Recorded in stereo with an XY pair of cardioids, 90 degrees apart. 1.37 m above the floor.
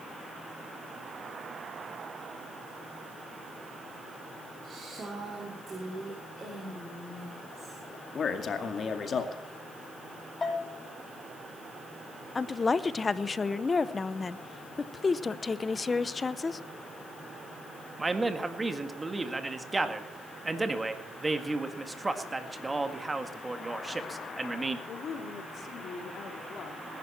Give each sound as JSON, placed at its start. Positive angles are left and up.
{"t": 4.6, "sound": "a woman speaking", "azimuth_deg": -45, "distance_m": 3.0}
{"t": 8.1, "sound": "a man speaking", "azimuth_deg": 55, "distance_m": 2.0}
{"t": 10.4, "sound": "a bell", "azimuth_deg": 35, "distance_m": 3.0}
{"t": 12.3, "sound": "a woman speaking", "azimuth_deg": 35, "distance_m": 0.8}
{"t": 18.0, "sound": "a man speaking", "azimuth_deg": -20, "distance_m": 1.9}
{"t": 24.9, "sound": "a woman speaking", "azimuth_deg": 60, "distance_m": 3.5}